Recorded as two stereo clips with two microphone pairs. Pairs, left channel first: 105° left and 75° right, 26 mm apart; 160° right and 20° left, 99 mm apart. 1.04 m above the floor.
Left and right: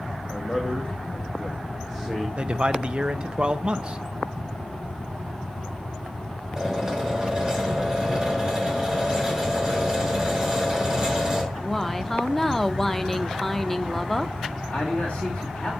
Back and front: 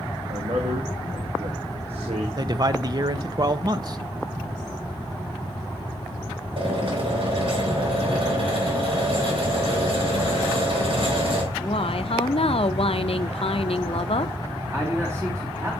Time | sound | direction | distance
0.3 | a man speaking | 10° left | 1.3 m
2.4 | a man speaking | 30° right | 0.7 m
6.6 | a drill | 10° right | 5.5 m
11.5 | a woman speaking | 175° right | 0.6 m
14.7 | a man speaking | 80° left | 2.5 m